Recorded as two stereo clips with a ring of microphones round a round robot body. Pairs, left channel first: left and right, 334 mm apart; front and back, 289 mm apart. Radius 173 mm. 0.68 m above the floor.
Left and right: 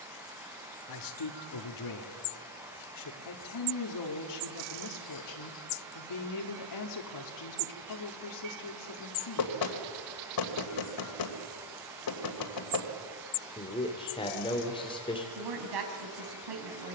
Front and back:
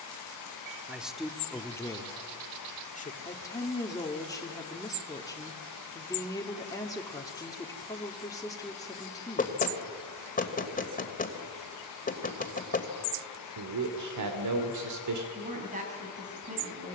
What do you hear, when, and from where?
0.9 s a man speaking: 95° left, 2 m; by 3.1 s 60° left, 2.5 m
3.2 s a woman speaking: 75° left, 2.5 m
9.4 s knocking: 65° left, 2.5 m
13.6 s a man speaking: 165° left, 2.5 m
15.3 s a woman speaking: 110° right, 5 m